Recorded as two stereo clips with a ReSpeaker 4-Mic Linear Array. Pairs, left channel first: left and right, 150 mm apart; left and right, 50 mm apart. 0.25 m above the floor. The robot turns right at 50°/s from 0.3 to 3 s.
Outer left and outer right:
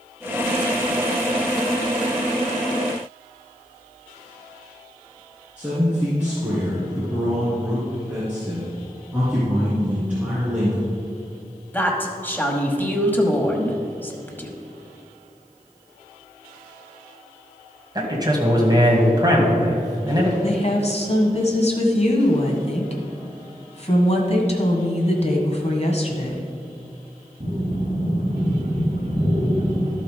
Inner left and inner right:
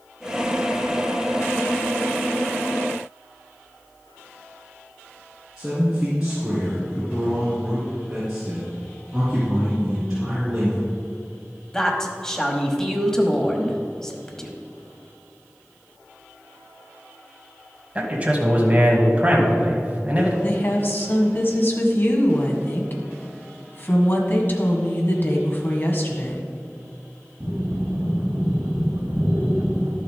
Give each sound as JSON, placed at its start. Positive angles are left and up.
{"t": 5.6, "sound": "a man speaking", "side_deg": -10, "distance_m": 2.5}
{"t": 11.7, "sound": "a woman speaking", "side_deg": 10, "distance_m": 1.2}
{"t": 17.9, "sound": "a man speaking", "side_deg": -25, "distance_m": 1.9}
{"t": 20.4, "sound": "a woman speaking", "side_deg": 45, "distance_m": 1.5}
{"t": 27.4, "sound": "breathing", "side_deg": -60, "distance_m": 2.5}